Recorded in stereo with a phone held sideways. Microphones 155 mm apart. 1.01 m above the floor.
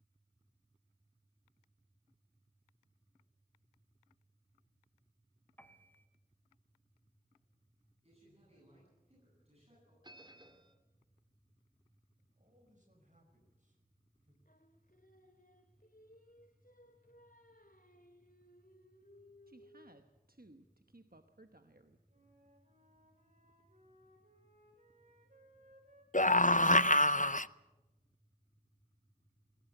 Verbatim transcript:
It should have a light picker to shut off. All this unhappiness. I'm gonna be surprised. She had, too, to keep up her diary. Ah!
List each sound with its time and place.
5.6 s a piano: 15° left (ahead or behind), 1.4 m
8.0 s a man speaking: 45° right (ahead or behind), 9 m
10.0 s a bell: 30° right (ahead or behind), 2 m
12.2 s a man speaking: 55° right (ahead or behind), 5 m
14.4 s singing: 65° left (ahead or behind), 1.9 m
19.5 s a woman speaking: 75° right (ahead or behind), 1.0 m
22.1 s a flute: 55° right (ahead or behind), 5.5 m
26.1 s a scream: 55° left (ahead or behind), 0.6 m